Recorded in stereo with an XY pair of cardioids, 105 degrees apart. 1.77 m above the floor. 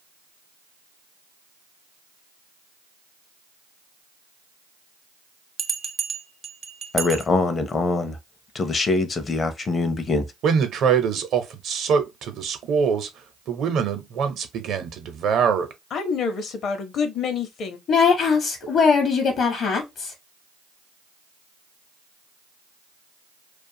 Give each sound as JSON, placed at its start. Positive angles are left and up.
{"t": 5.6, "sound": "a bell", "azimuth_deg": -40, "distance_m": 0.7}
{"t": 6.9, "sound": "a man speaking", "azimuth_deg": 40, "distance_m": 0.6}
{"t": 10.4, "sound": "a man speaking", "azimuth_deg": -65, "distance_m": 0.8}
{"t": 15.9, "sound": "a woman speaking", "azimuth_deg": 65, "distance_m": 0.7}
{"t": 17.9, "sound": "a woman speaking", "azimuth_deg": 65, "distance_m": 0.8}